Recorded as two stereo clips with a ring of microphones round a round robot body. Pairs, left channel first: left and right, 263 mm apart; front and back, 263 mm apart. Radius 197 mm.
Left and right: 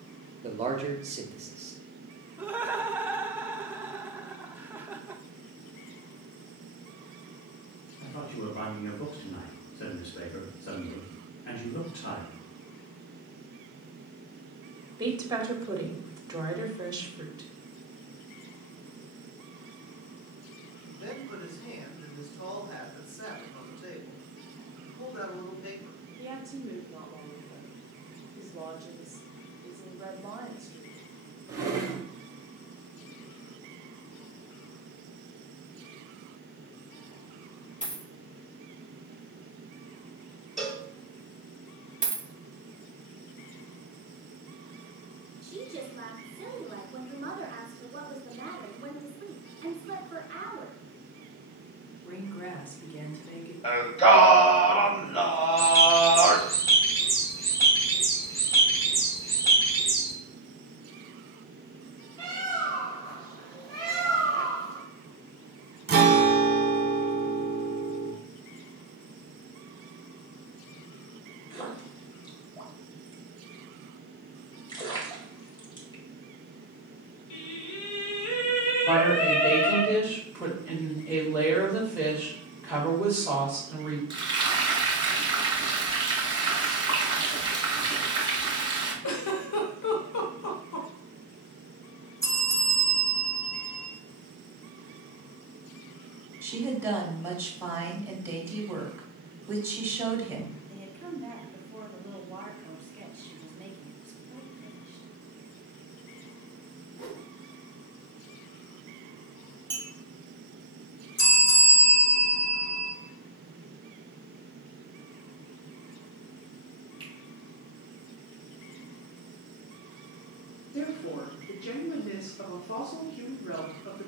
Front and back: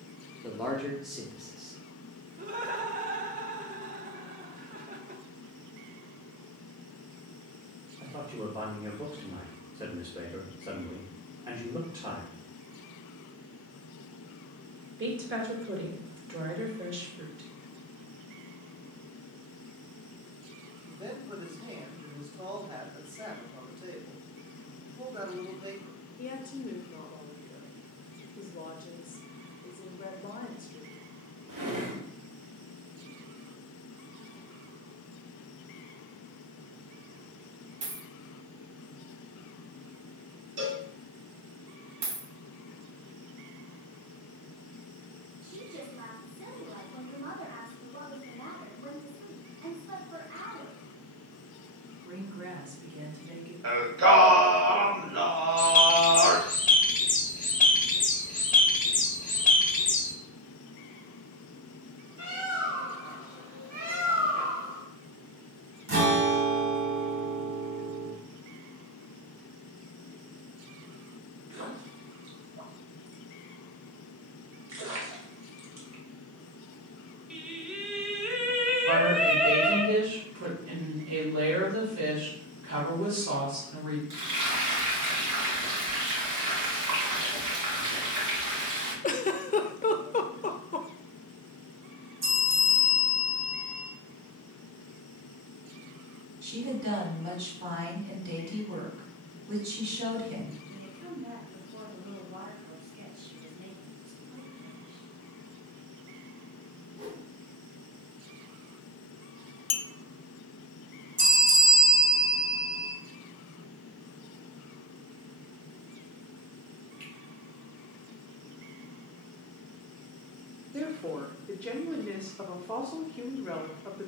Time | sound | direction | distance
0.4 | a man speaking | 95° right | 0.7 m
2.4 | laughter | 165° right | 0.8 m
8.0 | a man speaking | 110° left | 1.7 m
15.0 | a woman speaking | 160° right | 1.7 m
20.9 | a man speaking | 110° left | 2.5 m
26.2 | a woman speaking | 20° right | 0.8 m
31.5 | a drawer | 170° right | 2.5 m
37.8 | a dropped coin | 150° left | 2.5 m
40.6 | a cowbell | straight behind | 1.3 m
42.0 | a dropped coin | 155° right | 1.1 m
45.4 | a woman speaking | 145° right | 1.7 m
52.0 | a woman speaking | 170° left | 1.6 m
53.6 | singing | 160° left | 1.7 m
55.6 | a bird | 20° left | 0.9 m
62.2 | a bird | 160° left | 2.5 m
65.9 | a guitar | 140° right | 1.4 m
71.5 | a splash | 165° left | 2.0 m
77.3 | singing | 90° left | 1.4 m
78.9 | a woman speaking | 170° left | 2 m
84.1 | frying | 165° right | 2 m
89.0 | a giggle | 65° left | 0.7 m
92.2 | a bell | 165° left | 2.5 m
96.4 | a woman speaking | 170° right | 2.5 m
100.7 | a woman speaking | 150° right | 2.5 m
106.9 | a whoosh | 125° left | 2.5 m
109.7 | a clink | 5° left | 0.5 m
111.2 | a bell | 120° left | 1.9 m
117.0 | a finger snap | 160° right | 2.5 m
120.7 | a woman speaking | 80° left | 1.0 m